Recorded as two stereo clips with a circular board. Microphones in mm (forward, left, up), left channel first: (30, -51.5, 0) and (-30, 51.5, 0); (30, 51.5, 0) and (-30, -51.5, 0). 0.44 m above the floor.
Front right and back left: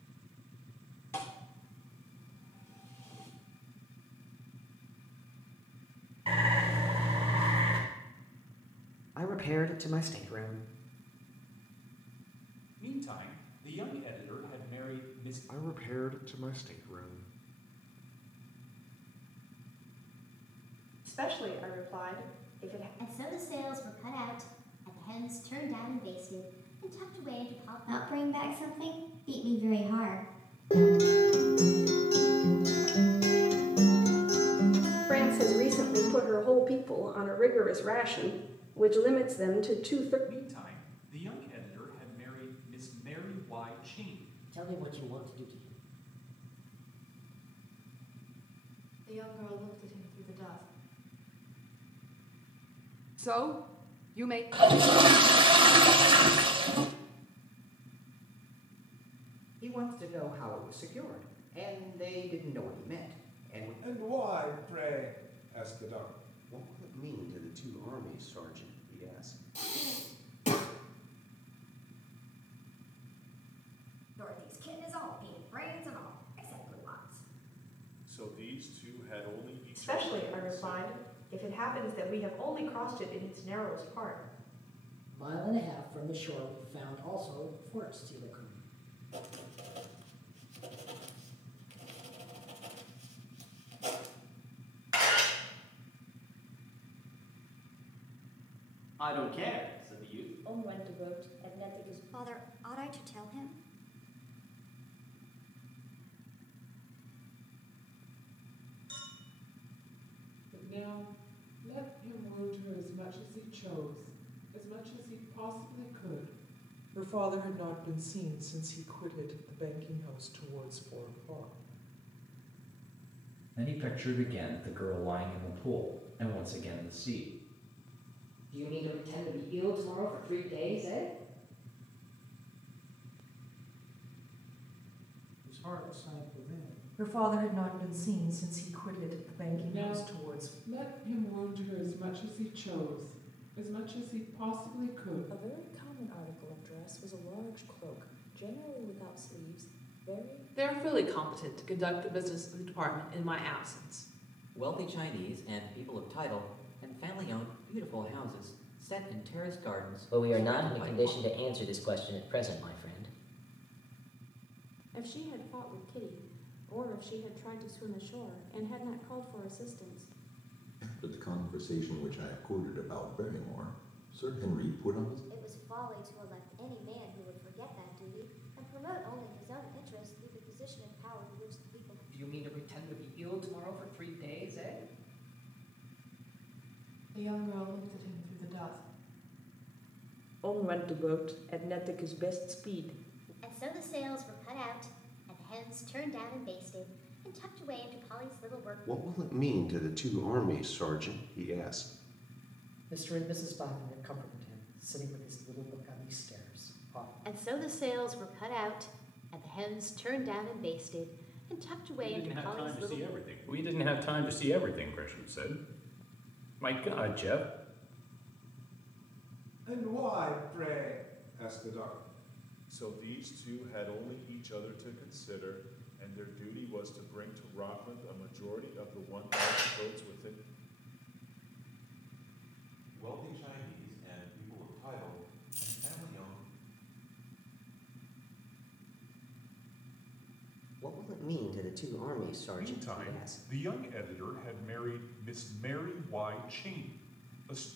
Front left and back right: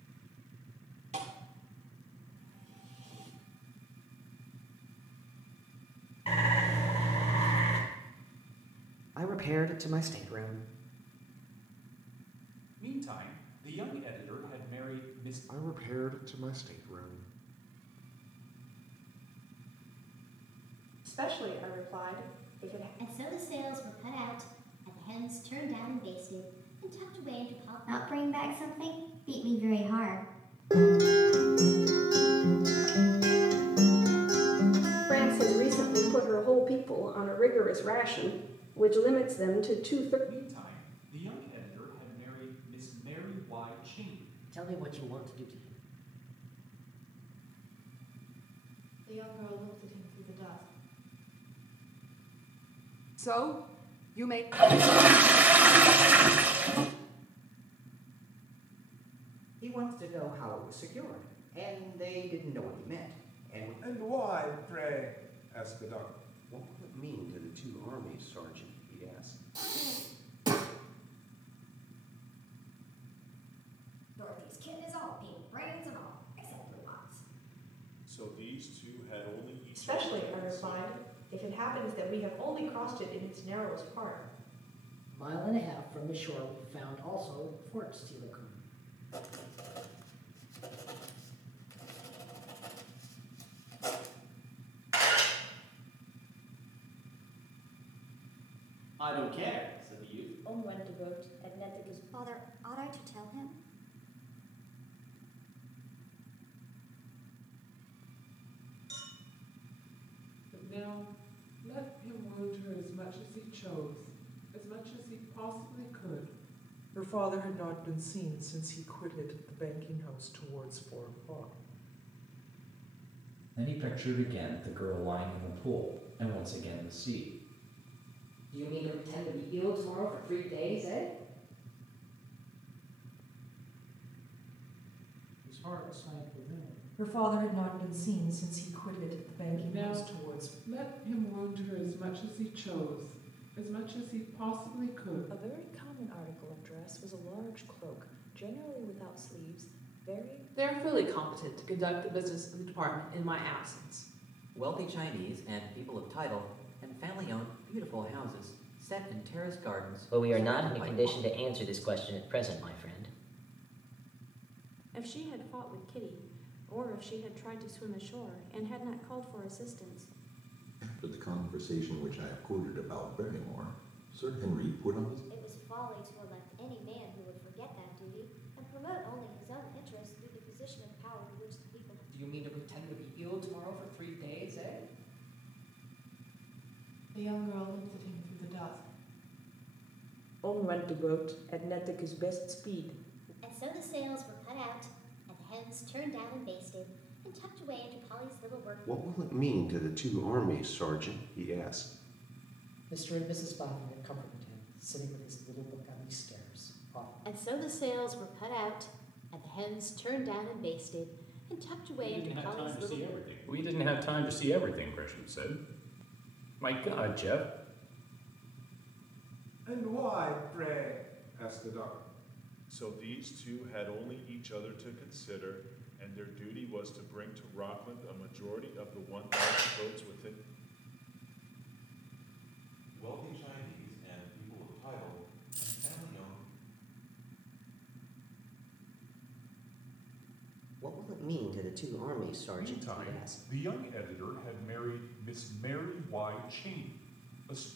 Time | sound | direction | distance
1.1 | a thud | 130° right | 3.5 m
6.3 | a bird | 90° left | 3.5 m
9.2 | a man speaking | 105° right | 1.1 m
12.8 | a man speaking | 85° right | 1.8 m
15.5 | a man speaking | 125° right | 0.9 m
21.1 | a woman speaking | 165° right | 3 m
23.0 | a woman speaking | 125° right | 3 m
27.9 | a woman speaking | 165° left | 3 m
30.7 | a guitar | 75° right | 1.8 m
35.1 | a woman speaking | 40° left | 1.1 m
40.3 | a man speaking | 150° right | 3.5 m
44.5 | a man speaking | 155° left | 2.5 m
49.1 | a woman speaking | 150° right | 4 m
53.2 | a woman speaking | 60° left | 0.8 m
54.5 | a toilet flushing | 165° left | 0.5 m
59.6 | a man speaking | 175° right | 1.5 m
63.8 | a man speaking | 125° left | 2 m
66.5 | a man speaking | 170° left | 1.8 m
69.5 | breathing | 70° right | 1.1 m
74.2 | a woman speaking | 50° left | 3 m
78.1 | a man speaking | 40° left | 2.5 m
79.8 | a woman speaking | 135° right | 4 m
85.1 | a man speaking | 160° left | 3.5 m
89.1 | writing | 120° left | 0.9 m
94.9 | a camera shutter | 175° left | 5 m
99.0 | a man speaking | 140° right | 3.5 m
100.5 | a woman speaking | 95° left | 2.5 m
102.1 | a woman speaking | 150° right | 1.1 m
108.9 | a clink | 75° left | 2.5 m
110.5 | a woman speaking | 135° left | 5 m
117.0 | a woman speaking | 125° left | 1.5 m
123.6 | a man speaking | 170° right | 2.5 m
128.5 | a man speaking | 115° left | 4.5 m
135.4 | a man speaking | 170° right | 4 m
137.0 | a woman speaking | 55° left | 2.5 m
139.6 | a woman speaking | 160° left | 5 m
145.3 | a woman speaking | 20° right | 1.5 m
150.6 | a woman speaking | 155° right | 1.7 m
154.6 | a man speaking | 80° right | 1.4 m
160.1 | a man speaking | 20° right | 1.6 m
164.9 | a woman speaking | 30° right | 1.5 m
170.8 | a man speaking | 85° right | 1.3 m
175.3 | a woman speaking | 75° left | 1.3 m
182.1 | a man speaking | 165° right | 3 m
187.1 | a woman speaking | 85° left | 3.5 m
190.4 | a woman speaking | 45° left | 1.3 m
193.4 | a woman speaking | 140° right | 1.6 m
198.9 | a man speaking | 20° left | 1.0 m
202.9 | a man speaking | 50° left | 2.0 m
207.2 | a woman speaking | 40° left | 1.0 m
212.0 | a man speaking | 45° left | 3 m
213.5 | a man speaking | 5° left | 1.3 m
219.7 | a man speaking | 165° left | 5.5 m
222.7 | a man speaking | 20° right | 1.3 m
229.3 | a camera shutter | 175° left | 5.5 m
232.9 | a man speaking | 75° left | 3 m
235.5 | a dropped coin | 75° right | 0.9 m
240.8 | a man speaking | 100° right | 1.3 m
242.6 | a man speaking | 20° left | 2 m